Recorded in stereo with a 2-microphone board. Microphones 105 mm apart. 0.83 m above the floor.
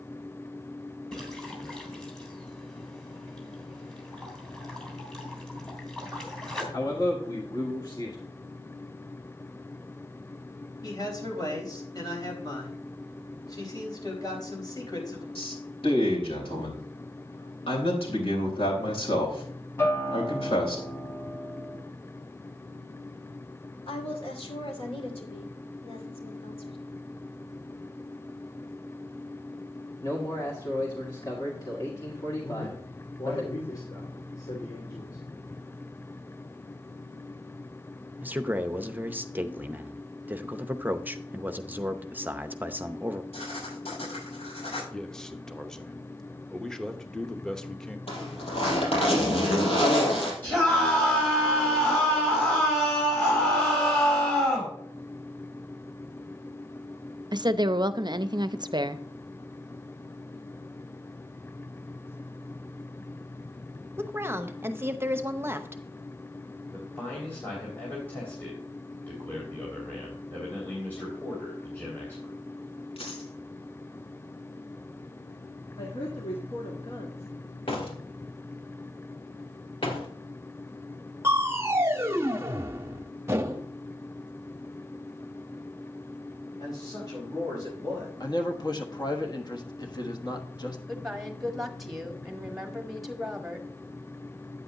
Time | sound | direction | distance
1.1 | a splash | 5° left (ahead or behind) | 3 m
6.7 | a man speaking | 40° left (ahead or behind) | 1.4 m
10.8 | a man speaking | 40° left (ahead or behind) | 4 m
15.3 | a man speaking | 70° left (ahead or behind) | 3.5 m
19.8 | a guitar | 25° left (ahead or behind) | 2.5 m
23.9 | a woman speaking | 70° left (ahead or behind) | 2.5 m
30.0 | a man speaking | 40° left (ahead or behind) | 1.8 m
32.4 | a man speaking | 35° left (ahead or behind) | 2 m
38.2 | a man speaking | 20° right (ahead or behind) | 0.7 m
43.3 | writing | 85° left | 5.5 m
44.9 | a man speaking | 5° left (ahead or behind) | 0.9 m
48.1 | a zipper | 70° left (ahead or behind) | 4.5 m
50.4 | a scream | 20° left (ahead or behind) | 3.5 m
57.3 | a woman speaking | 45° right (ahead or behind) | 0.5 m
64.0 | a woman speaking | 25° right (ahead or behind) | 0.8 m
66.7 | a man speaking | 20° left (ahead or behind) | 3.5 m
73.0 | a dropped coin | 70° left (ahead or behind) | 3.5 m
75.8 | a woman speaking | 60° left (ahead or behind) | 1.8 m
77.7 | a door slam | 60° left (ahead or behind) | 1.6 m
81.2 | crushing | 25° right (ahead or behind) | 0.7 m
86.6 | a man speaking | 40° left (ahead or behind) | 4.5 m
88.2 | a man speaking | 40° left (ahead or behind) | 1.4 m
90.9 | a woman speaking | centre (ahead or behind) | 1.4 m